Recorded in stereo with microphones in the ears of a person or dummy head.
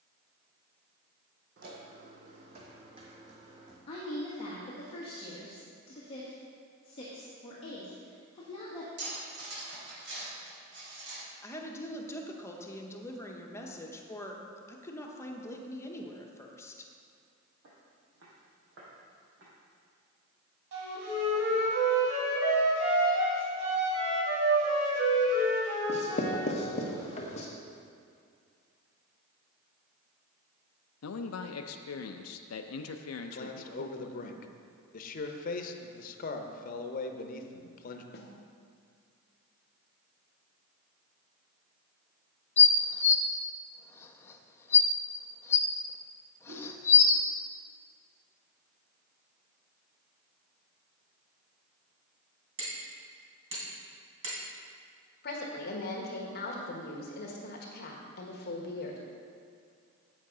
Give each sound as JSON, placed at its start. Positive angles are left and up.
{"t": 1.6, "sound": "footsteps", "side_deg": -50, "distance_m": 2.5}
{"t": 3.9, "sound": "a woman speaking", "side_deg": 25, "distance_m": 1.5}
{"t": 9.0, "sound": "cutlery clinking", "side_deg": -75, "distance_m": 3.5}
{"t": 11.4, "sound": "a woman speaking", "side_deg": 20, "distance_m": 1.0}
{"t": 17.6, "sound": "footsteps", "side_deg": -55, "distance_m": 2.5}
{"t": 20.7, "sound": "a flute", "side_deg": -75, "distance_m": 3.0}
{"t": 25.9, "sound": "writing", "side_deg": 30, "distance_m": 1.1}
{"t": 31.0, "sound": "a man speaking", "side_deg": 85, "distance_m": 0.5}
{"t": 33.2, "sound": "a man speaking", "side_deg": 50, "distance_m": 0.9}
{"t": 38.1, "sound": "a snare drum", "side_deg": 45, "distance_m": 0.9}
{"t": 42.6, "sound": "dishes clattering", "side_deg": 15, "distance_m": 0.6}
{"t": 46.5, "sound": "a whoosh", "side_deg": -60, "distance_m": 2.5}
{"t": 52.6, "sound": "hammering", "side_deg": -35, "distance_m": 3.0}
{"t": 55.2, "sound": "a woman speaking", "side_deg": 50, "distance_m": 1.4}